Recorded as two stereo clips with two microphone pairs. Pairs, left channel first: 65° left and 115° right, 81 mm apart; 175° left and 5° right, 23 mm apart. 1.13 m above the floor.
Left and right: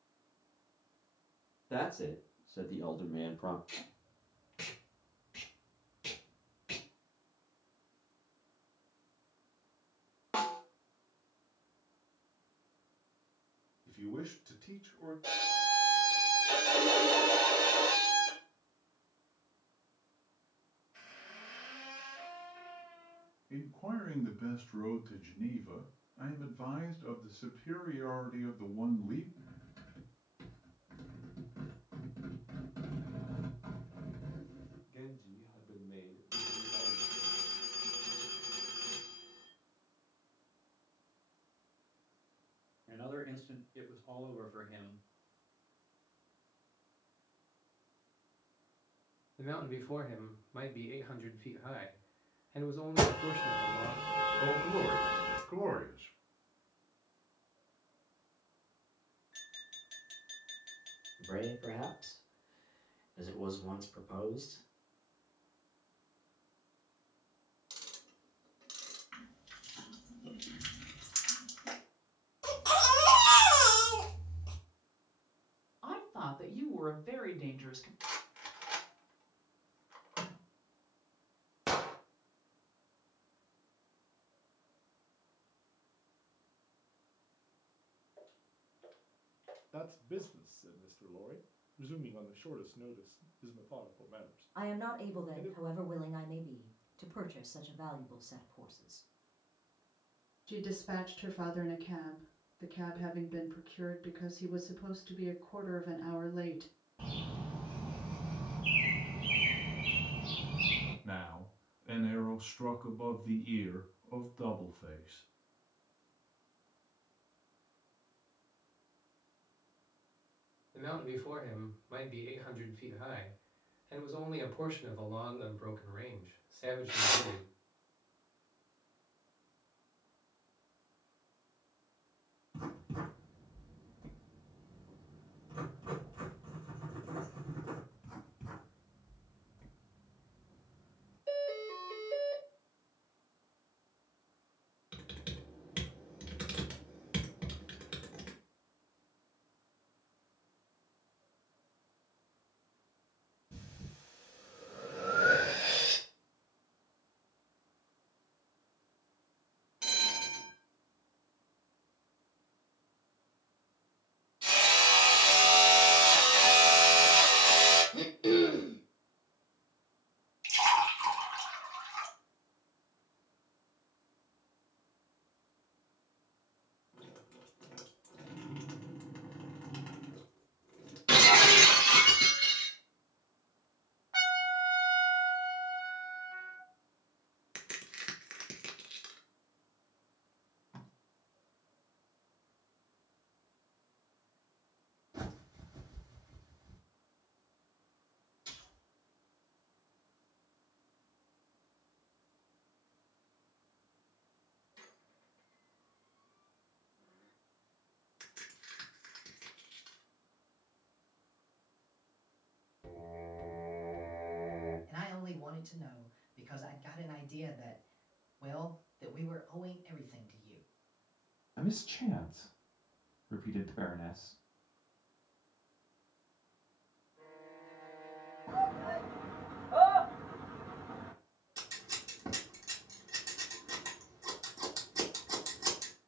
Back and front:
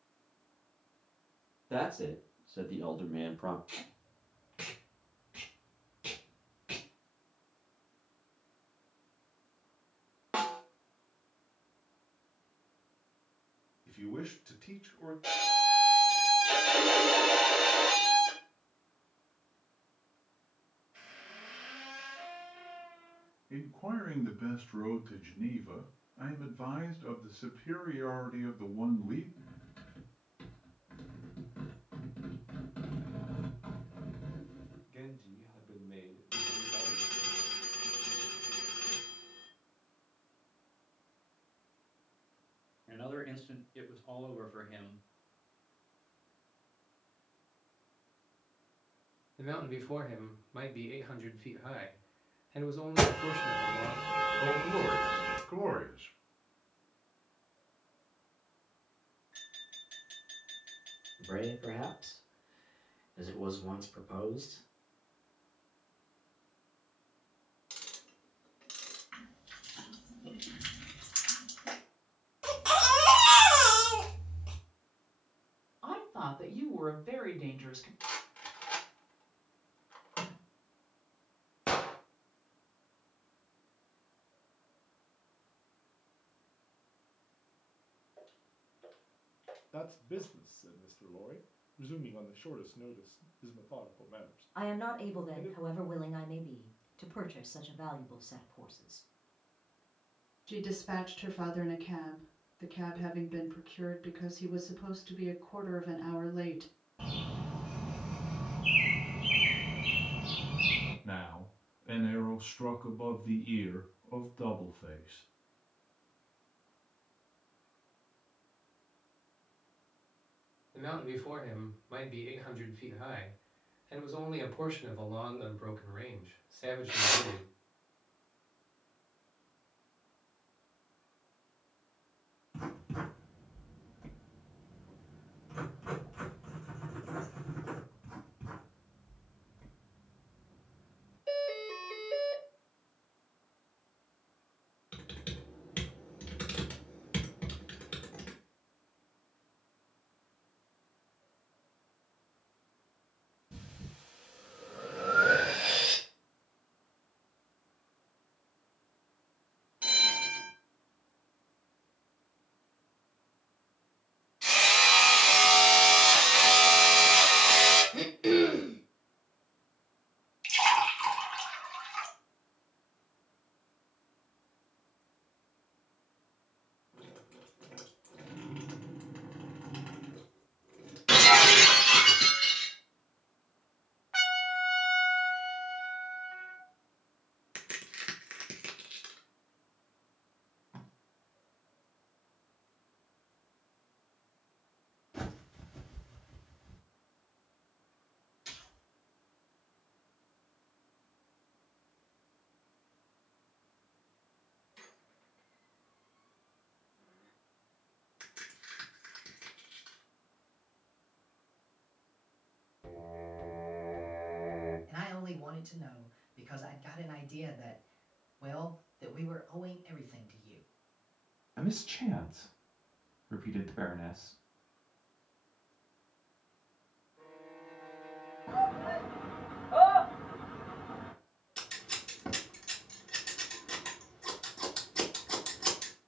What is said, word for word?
That's it, said the elder man promptly. If you wish to teach or... Inquiring the best road to Geneva, I am advised of the superiority of the one lead... Genji had been made Another instant, it was all over for him. The mountain before him might be eight hundred feet high, and it was only a portion of a long... Oh, glorious, glorious. Bray, perhaps, as it was once proposed. I thought that you were a very dangerous... That's business, said Mister Lorry, resuming on the shortest notice his methodical manners. I am not able then, it... however willing I may be, to purchase such a valuable set of horses. She dispatched her father in a cab, the cab having been procured because he was supposed to be a quarter of an hour late. Now, an arrow struck above the ear of Doubleface. The mountain before him might be eight hundred feet high, and it was only a portion of a long, unbroken range, savagely wooded. And I only wanted to know because I'd got an idea that, well, that we were owing everything to you. A mischance, repeated the Baroness. Oh!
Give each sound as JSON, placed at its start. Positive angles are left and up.
{"t": 1.7, "sound": "a man speaking", "azimuth_deg": 0, "distance_m": 1.2}
{"t": 3.7, "sound": "tape being pulled", "azimuth_deg": -20, "distance_m": 1.5}
{"t": 10.3, "sound": "a snare drum", "azimuth_deg": -5, "distance_m": 0.7}
{"t": 13.9, "sound": "a man speaking", "azimuth_deg": -130, "distance_m": 1.1}
{"t": 15.2, "sound": "a violin", "azimuth_deg": -75, "distance_m": 1.4}
{"t": 20.9, "sound": "a squeak", "azimuth_deg": -15, "distance_m": 1.5}
{"t": 23.5, "sound": "a man speaking", "azimuth_deg": -35, "distance_m": 1.1}
{"t": 29.4, "sound": "cutlery clinking", "azimuth_deg": -160, "distance_m": 0.8}
{"t": 34.9, "sound": "a man speaking", "azimuth_deg": 20, "distance_m": 1.2}
{"t": 36.3, "sound": "a phone ringing", "azimuth_deg": -165, "distance_m": 1.0}
{"t": 42.9, "sound": "a man speaking", "azimuth_deg": -135, "distance_m": 0.8}
{"t": 49.4, "sound": "a man speaking", "azimuth_deg": 60, "distance_m": 0.7}
{"t": 53.0, "sound": "an alarm", "azimuth_deg": -105, "distance_m": 1.5}
{"t": 54.4, "sound": "a man speaking", "azimuth_deg": -55, "distance_m": 1.4}
{"t": 59.3, "sound": "tapping", "azimuth_deg": -30, "distance_m": 1.2}
{"t": 61.2, "sound": "a man speaking", "azimuth_deg": -15, "distance_m": 1.4}
{"t": 67.7, "sound": "ticking", "azimuth_deg": -150, "distance_m": 0.6}
{"t": 69.1, "sound": "crushing", "azimuth_deg": -30, "distance_m": 1.9}
{"t": 72.4, "sound": "a baby crying", "azimuth_deg": 35, "distance_m": 1.0}
{"t": 75.8, "sound": "a woman speaking", "azimuth_deg": -30, "distance_m": 1.8}
{"t": 78.0, "sound": "a rattle", "azimuth_deg": 165, "distance_m": 0.8}
{"t": 81.7, "sound": "an explosion", "azimuth_deg": 155, "distance_m": 0.7}
{"t": 88.2, "sound": "footsteps", "azimuth_deg": 100, "distance_m": 1.2}
{"t": 89.7, "sound": "a man speaking", "azimuth_deg": 170, "distance_m": 0.5}
{"t": 94.5, "sound": "a woman speaking", "azimuth_deg": -150, "distance_m": 0.7}
{"t": 100.5, "sound": "a woman speaking", "azimuth_deg": -90, "distance_m": 1.9}
{"t": 107.0, "sound": "a bird", "azimuth_deg": -45, "distance_m": 1.8}
{"t": 111.0, "sound": "a man speaking", "azimuth_deg": 165, "distance_m": 1.2}
{"t": 120.7, "sound": "a man speaking", "azimuth_deg": -45, "distance_m": 1.8}
{"t": 126.9, "sound": "a whoosh", "azimuth_deg": -30, "distance_m": 1.9}
{"t": 132.5, "sound": "writing", "azimuth_deg": -85, "distance_m": 1.2}
{"t": 137.9, "sound": "writing", "azimuth_deg": -30, "distance_m": 1.7}
{"t": 141.3, "sound": "a doorbell", "azimuth_deg": -55, "distance_m": 1.8}
{"t": 144.9, "sound": "typing on a keyboard", "azimuth_deg": 170, "distance_m": 0.8}
{"t": 153.5, "sound": "breathing", "azimuth_deg": 15, "distance_m": 1.1}
{"t": 159.8, "sound": "a bell", "azimuth_deg": -30, "distance_m": 0.8}
{"t": 164.4, "sound": "hammering", "azimuth_deg": -105, "distance_m": 1.5}
{"t": 167.9, "sound": "throat clearing", "azimuth_deg": 70, "distance_m": 0.7}
{"t": 170.4, "sound": "a splash", "azimuth_deg": -135, "distance_m": 1.0}
{"t": 176.9, "sound": "dripping", "azimuth_deg": -10, "distance_m": 1.5}
{"t": 181.1, "sound": "breaking glass", "azimuth_deg": -105, "distance_m": 1.7}
{"t": 184.1, "sound": "a trumpet", "azimuth_deg": -110, "distance_m": 0.8}
{"t": 187.6, "sound": "a crack", "azimuth_deg": -35, "distance_m": 0.6}
{"t": 190.7, "sound": "tape being pulled", "azimuth_deg": -15, "distance_m": 0.7}
{"t": 195.1, "sound": "a bird", "azimuth_deg": -105, "distance_m": 0.8}
{"t": 198.4, "sound": "a splash", "azimuth_deg": -85, "distance_m": 1.5}
{"t": 204.8, "sound": "a squeak", "azimuth_deg": -95, "distance_m": 2.0}
{"t": 208.2, "sound": "a crack", "azimuth_deg": -35, "distance_m": 1.5}
{"t": 212.8, "sound": "singing", "azimuth_deg": -40, "distance_m": 1.5}
{"t": 214.9, "sound": "a man speaking", "azimuth_deg": -35, "distance_m": 1.9}
{"t": 221.6, "sound": "a man speaking", "azimuth_deg": 50, "distance_m": 1.3}
{"t": 227.2, "sound": "a violin", "azimuth_deg": -100, "distance_m": 1.6}
{"t": 228.5, "sound": "a shout", "azimuth_deg": -150, "distance_m": 0.5}
{"t": 231.6, "sound": "scissors", "azimuth_deg": -145, "distance_m": 0.9}